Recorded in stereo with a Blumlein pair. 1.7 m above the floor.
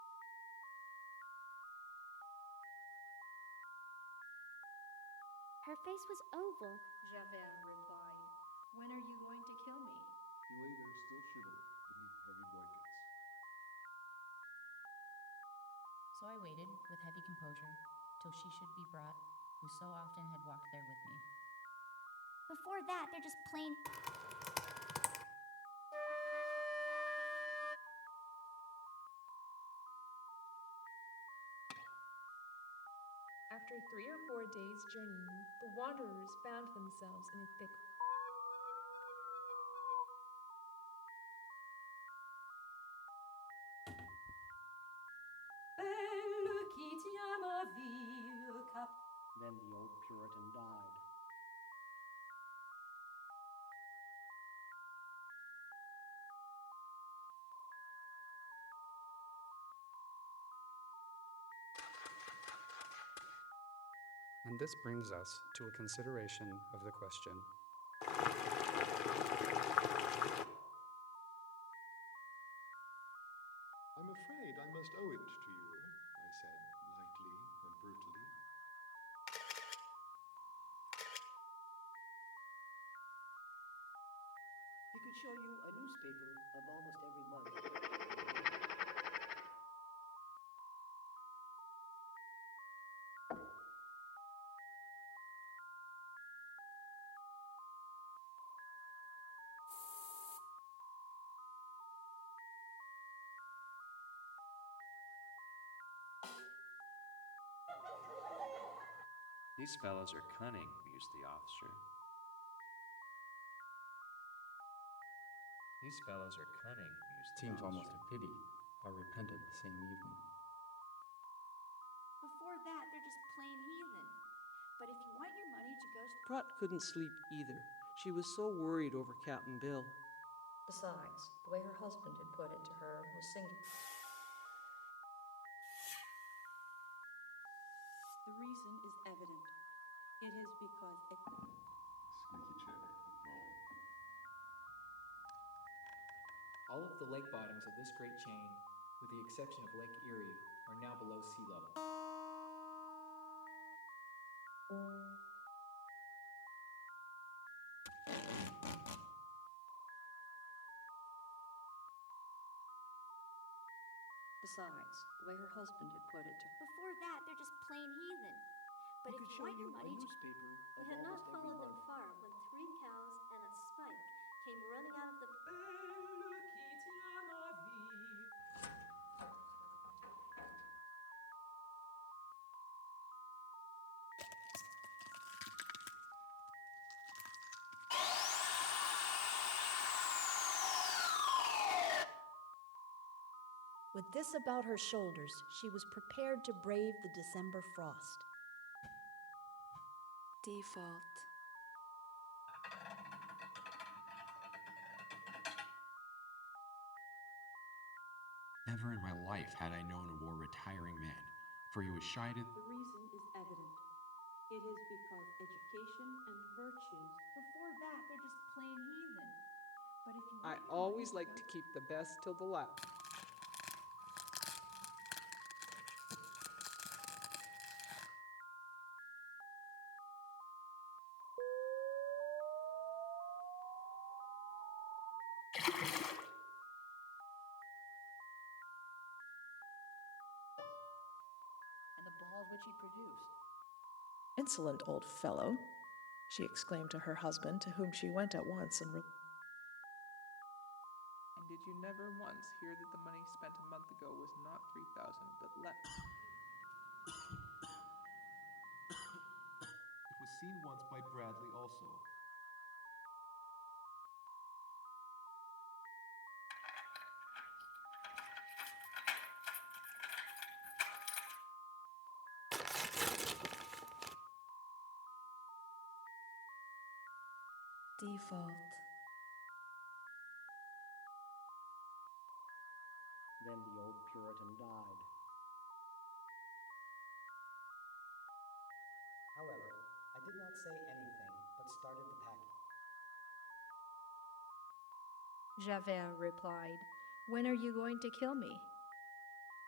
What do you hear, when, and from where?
5.6 s a woman speaking: 40° right, 0.5 m
7.0 s a woman speaking: 65° left, 1.4 m
10.5 s a man speaking: 70° left, 0.8 m
16.1 s a woman speaking: 30° left, 1.2 m
22.5 s a woman speaking: 10° left, 0.9 m
23.9 s typing on a keyboard: 20° left, 0.8 m
25.9 s a flute: 10° left, 0.5 m
31.7 s tapping: 35° left, 1.9 m
33.5 s a woman speaking: 40° left, 1.4 m
38.0 s an alarm: 70° left, 1.9 m
43.9 s a cupboard door: 15° left, 0.6 m
45.8 s dripping: 10° left, 0.5 m
49.4 s a man speaking: 60° left, 1.1 m
61.7 s a whoosh: 60° left, 1.8 m
64.4 s a man speaking: 15° right, 0.6 m
68.0 s boiling: 40° left, 1.1 m
74.0 s a man speaking: 55° left, 1.5 m
79.3 s a camera shutter: 45° left, 1.3 m
84.9 s a man speaking: 70° left, 1.7 m
87.5 s writing: 40° left, 2 m
93.3 s knocking: 40° left, 1.6 m
99.7 s a hiss: 55° left, 1.6 m
106.2 s a snare drum: 50° left, 2.5 m
107.7 s laughter: 5° right, 0.7 m
109.6 s a man speaking: 55° left, 1.0 m
115.8 s a man speaking: 40° left, 1.4 m
117.4 s a man speaking: 45° left, 1.4 m
122.2 s a woman speaking: 55° left, 1.7 m
126.3 s a woman speaking: 20° left, 0.6 m
130.7 s a woman speaking: 55° left, 2 m
133.6 s a whoosh: 55° left, 1.2 m
138.3 s a woman speaking: 55° left, 1.0 m
141.3 s a squeak: 45° left, 2.5 m
146.7 s a man speaking: 50° left, 1.7 m
151.8 s a guitar: 40° left, 0.7 m
154.7 s a piano: 45° left, 1.7 m
157.8 s tape being pulled: 60° left, 0.9 m
164.4 s a woman speaking: 45° left, 1.0 m
166.6 s a woman speaking: 30° left, 0.9 m
169.1 s a man speaking: 65° left, 0.8 m
170.8 s a woman speaking: 60° left, 2.0 m
175.5 s dripping: 40° left, 2.5 m
178.4 s a cupboard door: 60° left, 0.6 m
184.2 s tearing paper: 55° left, 1.0 m
187.9 s sawing: 50° left, 1.1 m
193.9 s a woman speaking: 40° right, 0.6 m
198.8 s a whoosh: 10° left, 0.9 m
200.4 s a woman speaking: 15° right, 0.5 m
202.5 s a rattle: 30° left, 1.4 m
208.7 s a man speaking: 15° left, 1.0 m
212.6 s a woman speaking: 55° left, 1.4 m
217.3 s a woman speaking: 65° left, 1.3 m
220.4 s a woman speaking: 25° left, 0.7 m
222.8 s tearing paper: 35° left, 1.5 m
231.4 s an explosion: 50° right, 0.6 m
235.5 s a splash: 35° left, 1.6 m
240.6 s a piano: 65° left, 1.2 m
242.0 s a man speaking: 65° left, 1.0 m
244.4 s a woman speaking: 35° left, 0.5 m
251.4 s a woman speaking: 45° left, 0.8 m
255.8 s a cough: 30° left, 1.6 m
260.1 s a man speaking: 35° left, 1.6 m
266.5 s keys jangling: 45° left, 1.9 m
272.5 s tearing paper: 5° right, 0.6 m
278.0 s a woman speaking: 35° left, 1.4 m
283.4 s a man speaking: 55° left, 0.7 m
289.4 s a man speaking: 50° left, 2 m
295.6 s a woman speaking: 45° left, 0.5 m